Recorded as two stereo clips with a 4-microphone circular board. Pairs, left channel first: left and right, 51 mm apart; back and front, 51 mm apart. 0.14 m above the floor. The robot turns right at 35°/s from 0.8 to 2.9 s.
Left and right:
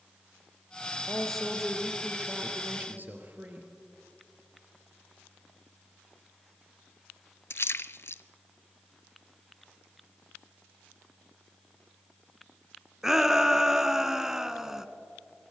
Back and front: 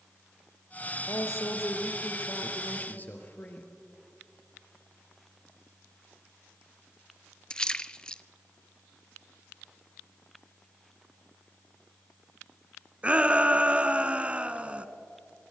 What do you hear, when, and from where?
1.1 s a man speaking: 165° left, 2.5 m; by 3.7 s 130° right, 2.5 m
7.5 s a splash: 110° left, 0.5 m
13.0 s a shout: 25° right, 1.2 m